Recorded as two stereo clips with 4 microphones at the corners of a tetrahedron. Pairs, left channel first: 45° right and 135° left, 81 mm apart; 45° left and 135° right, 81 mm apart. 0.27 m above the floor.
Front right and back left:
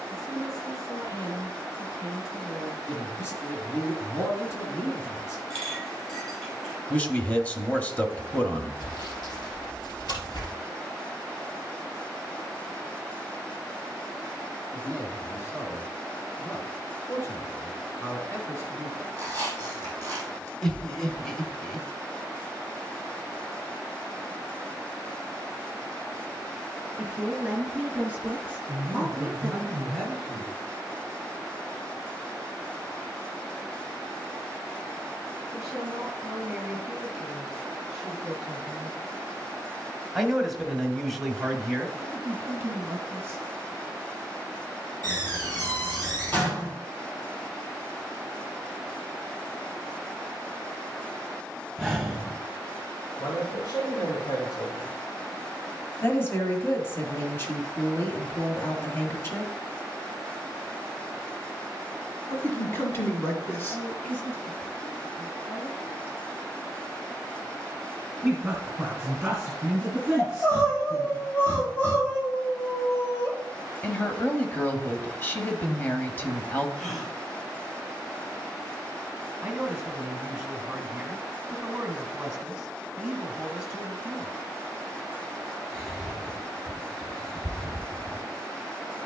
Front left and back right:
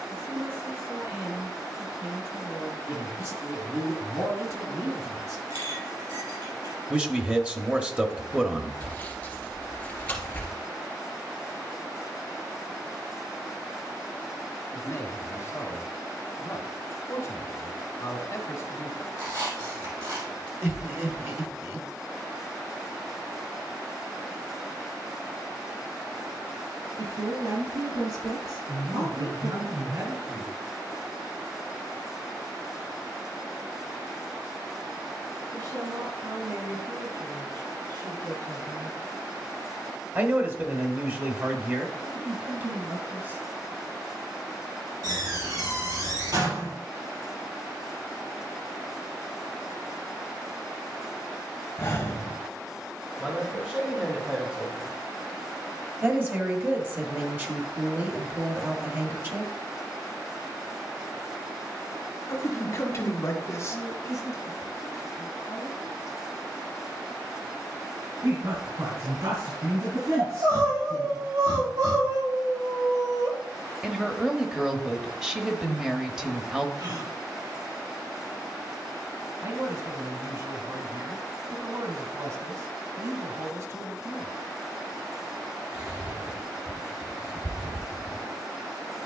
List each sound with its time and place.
0.1 s a woman speaking: 75° right, 2.5 m
2.9 s a man speaking: 95° right, 2 m
5.5 s a clink: 130° right, 4 m
6.9 s a man speaking: 85° right, 0.9 m
8.8 s sawing: 25° right, 2.5 m
14.7 s a man speaking: 5° left, 1.9 m
19.1 s a squeak: 110° right, 4.5 m
20.6 s laughter: 120° right, 1.2 m
27.0 s a woman speaking: 155° right, 3 m
28.7 s a man speaking: 130° right, 4.5 m
35.5 s a woman speaking: 145° right, 4 m
40.1 s a man speaking: 140° right, 1.4 m
42.0 s a man speaking: 165° right, 1.6 m
45.0 s a door slam: 115° right, 4.5 m
51.8 s breathing: 40° left, 1.9 m
53.2 s a man speaking: 60° right, 3 m
56.0 s a woman speaking: 90° right, 1.6 m
62.3 s a man speaking: 5° left, 1.7 m
63.7 s a woman speaking: 15° left, 1.9 m
68.2 s a man speaking: 145° right, 3 m
70.2 s crying: 115° right, 4 m
73.8 s a woman speaking: 65° right, 1.0 m
76.8 s a gasp: 130° right, 2.5 m
79.4 s a man speaking: 160° right, 1.7 m
85.7 s whispering: 140° right, 1.5 m